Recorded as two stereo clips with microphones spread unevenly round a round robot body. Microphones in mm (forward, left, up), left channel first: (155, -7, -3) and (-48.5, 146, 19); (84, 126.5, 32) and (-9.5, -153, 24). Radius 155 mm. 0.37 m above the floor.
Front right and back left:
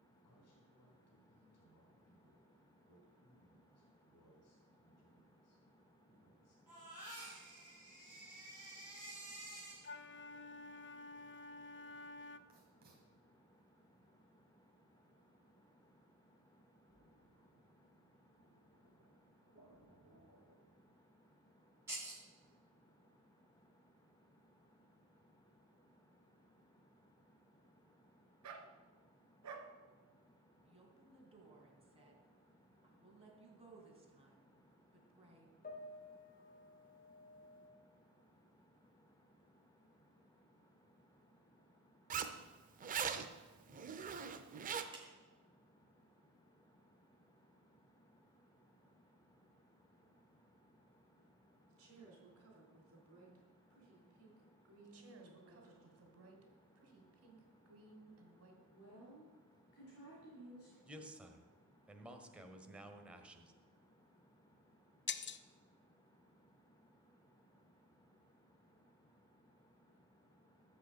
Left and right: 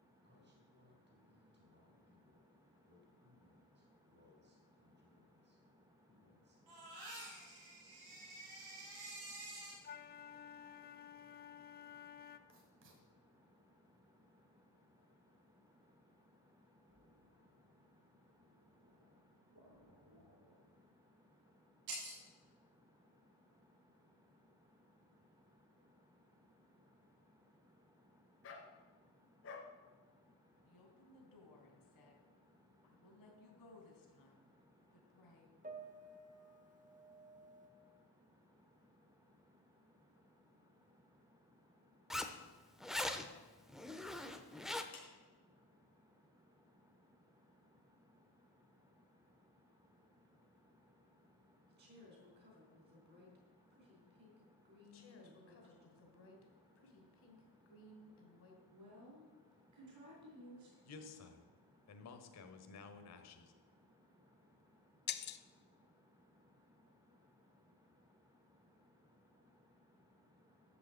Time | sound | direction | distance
0.2 | a man speaking | 60° right | 2.5 m
6.7 | a baby crying | 130° right | 3.5 m
9.8 | a flute | 10° left | 0.7 m
12.5 | writing | 155° right | 2 m
16.9 | a splash | 145° right | 7 m
21.9 | breaking glass | 135° right | 6 m
28.4 | a dog barking | 125° left | 1.5 m
30.6 | a woman speaking | 75° left | 3.5 m
35.6 | a piano | 60° right | 1.4 m
42.1 | a zipper | 165° left | 0.7 m
44.9 | a clap | 70° left | 4 m
51.7 | a woman speaking | 165° right | 3.5 m
54.8 | a woman speaking | 115° left | 2.5 m
58.7 | a woman speaking | 95° right | 4 m
60.9 | a man speaking | 55° left | 1.5 m
65.1 | breaking glass | 15° left | 0.6 m